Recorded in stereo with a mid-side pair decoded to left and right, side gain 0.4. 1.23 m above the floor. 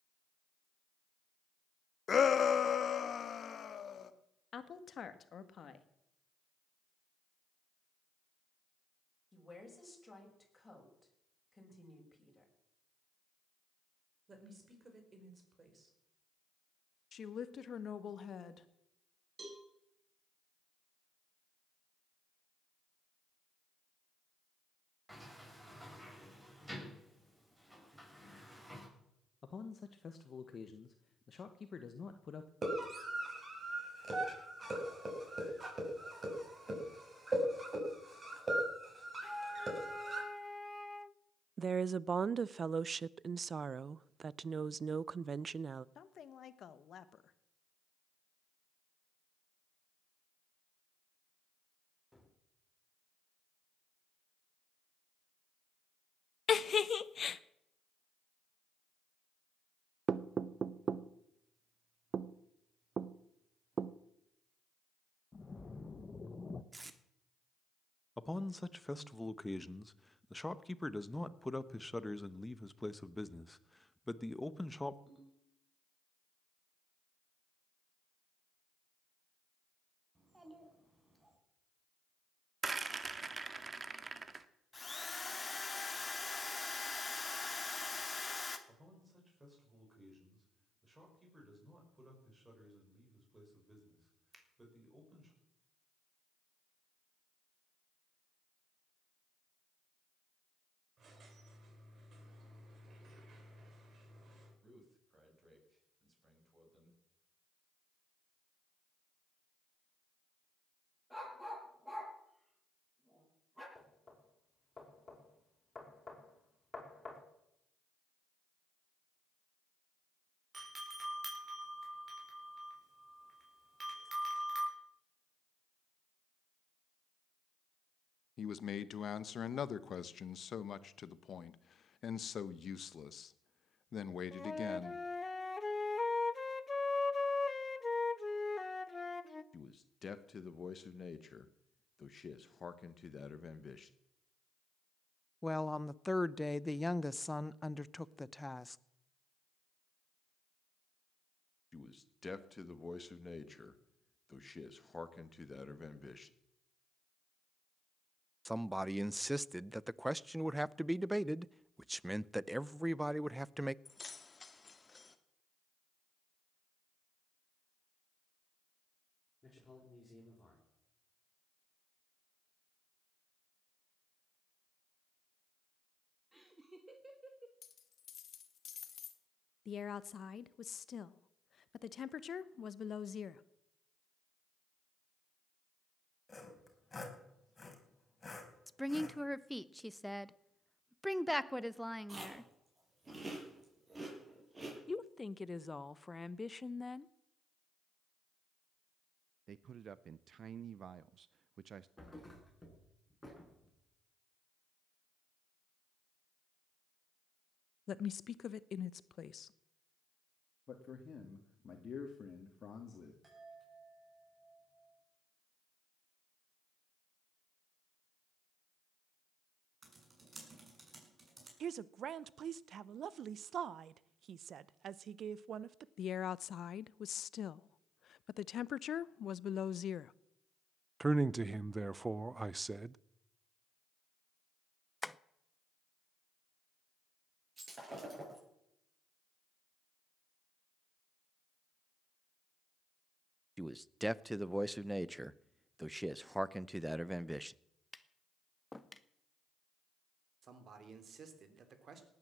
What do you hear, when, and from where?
2.1 s a shout: 50° left, 0.6 m; by 4.1 s 55° left, 2 m
4.5 s a woman speaking: 55° left, 1.8 m
9.3 s a woman speaking: 20° left, 6 m
14.3 s a woman speaking: 40° right, 5.5 m
17.1 s a woman speaking: 55° left, 1.6 m
19.4 s a cowbell: 40° right, 5 m
25.1 s a sliding door: 10° right, 7 m
29.4 s a man speaking: 50° left, 1.3 m
32.6 s a scream: 35° right, 7 m
39.2 s a flute: 10° left, 0.6 m
41.6 s a woman speaking: 45° right, 0.5 m
46.0 s a woman speaking: 60° left, 1.3 m
52.1 s a gunshot: 10° left, 3.5 m
56.5 s a giggle: 50° left, 0.7 m
60.1 s knocking: 50° right, 0.8 m
65.3 s a splash: 35° left, 1.3 m
66.7 s tape being pulled: 25° right, 1.5 m
68.2 s a man speaking: 10° left, 1.2 m
75.1 s a ringtone: 15° right, 5.5 m
80.2 s a child speaking: 20° right, 5.5 m
82.6 s a rattle: 35° right, 1.4 m
84.7 s a drill: 25° left, 2 m
88.7 s a man speaking: 20° right, 6.5 m
94.3 s a finger snap: 25° right, 3.5 m
101.0 s a squeak: 55° right, 4 m
104.6 s a man speaking: 35° right, 7 m
111.1 s a dog barking: 10° right, 8.5 m
113.8 s knocking: 30° left, 5 m
120.5 s a doorbell: 30° right, 6.5 m
128.4 s a man speaking: 55° left, 1.0 m
134.3 s a flute: 25° left, 0.9 m
139.5 s a man speaking: 45° left, 1.1 m
145.4 s a woman speaking: 15° left, 0.8 m
151.7 s a man speaking: 25° left, 1.7 m
158.4 s a man speaking: 10° right, 0.5 m
163.8 s keys jangling: 30° left, 1.6 m
169.4 s a man speaking: 25° left, 5.5 m
176.3 s laughter: 20° right, 1.7 m
177.6 s a dropped coin: 60° left, 1.7 m
179.7 s a woman speaking: 55° left, 0.8 m
186.3 s sawing: 25° left, 4 m
188.7 s a woman speaking: straight ahead, 1.0 m
192.1 s chewing: 30° right, 7.5 m
194.9 s a woman speaking: 25° left, 0.8 m
199.5 s a man speaking: 60° right, 0.5 m
202.0 s a thud: 5° left, 7.5 m
207.9 s a woman speaking: 60° left, 0.7 m
210.7 s a man speaking: 50° left, 2.5 m
213.2 s a chime: 30° right, 8 m
219.8 s typing on a keyboard: 35° right, 6 m
221.6 s a woman speaking: 65° right, 0.7 m
226.0 s a woman speaking: 65° left, 0.5 m
231.0 s a man speaking: 25° right, 0.6 m
235.0 s tapping: 10° left, 0.6 m
237.6 s breaking glass: 30° right, 9 m
243.6 s a man speaking: 10° right, 0.7 m
247.9 s tapping: 15° left, 1.1 m
250.4 s a man speaking: 60° right, 3 m